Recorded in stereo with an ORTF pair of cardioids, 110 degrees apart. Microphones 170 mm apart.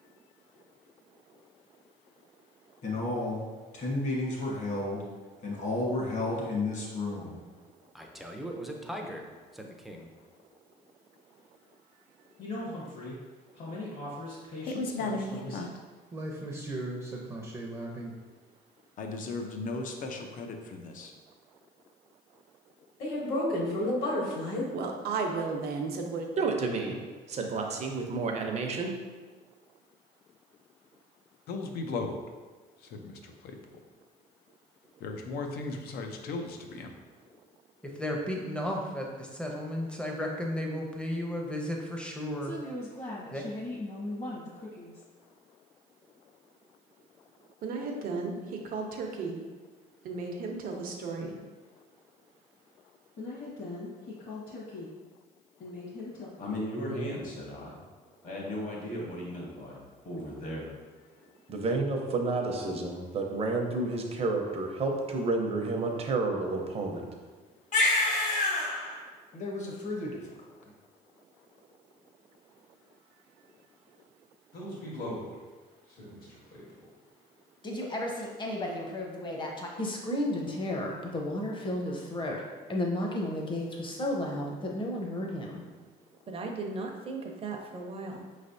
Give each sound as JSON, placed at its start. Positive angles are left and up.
{"t": 2.8, "sound": "a man speaking", "azimuth_deg": 45, "distance_m": 1.3}
{"t": 8.0, "sound": "a man speaking", "azimuth_deg": 0, "distance_m": 0.5}
{"t": 12.4, "sound": "a man speaking", "azimuth_deg": 60, "distance_m": 1.3}
{"t": 14.7, "sound": "a woman speaking", "azimuth_deg": 60, "distance_m": 0.6}
{"t": 16.1, "sound": "a man speaking", "azimuth_deg": -20, "distance_m": 0.6}
{"t": 19.0, "sound": "a man speaking", "azimuth_deg": 50, "distance_m": 0.6}
{"t": 23.0, "sound": "a woman speaking", "azimuth_deg": 65, "distance_m": 1.7}
{"t": 24.7, "sound": "a woman speaking", "azimuth_deg": -70, "distance_m": 0.7}
{"t": 26.4, "sound": "a woman speaking", "azimuth_deg": -45, "distance_m": 0.7}
{"t": 31.5, "sound": "a man speaking", "azimuth_deg": 70, "distance_m": 0.6}
{"t": 37.8, "sound": "a woman speaking", "azimuth_deg": 5, "distance_m": 0.7}
{"t": 42.4, "sound": "a woman speaking", "azimuth_deg": 45, "distance_m": 1.2}
{"t": 47.6, "sound": "a woman speaking", "azimuth_deg": -60, "distance_m": 0.8}
{"t": 53.2, "sound": "a woman speaking", "azimuth_deg": 50, "distance_m": 1.3}
{"t": 56.4, "sound": "a man speaking", "azimuth_deg": 55, "distance_m": 1.3}
{"t": 61.5, "sound": "a man speaking", "azimuth_deg": -35, "distance_m": 0.7}
{"t": 67.7, "sound": "a baby crying", "azimuth_deg": 50, "distance_m": 1.2}
{"t": 69.3, "sound": "a man speaking", "azimuth_deg": 45, "distance_m": 1.0}
{"t": 74.5, "sound": "a man speaking", "azimuth_deg": 65, "distance_m": 1.5}
{"t": 77.6, "sound": "a woman speaking", "azimuth_deg": 25, "distance_m": 0.9}
{"t": 79.8, "sound": "a woman speaking", "azimuth_deg": 30, "distance_m": 0.8}
{"t": 86.3, "sound": "a woman speaking", "azimuth_deg": -35, "distance_m": 0.7}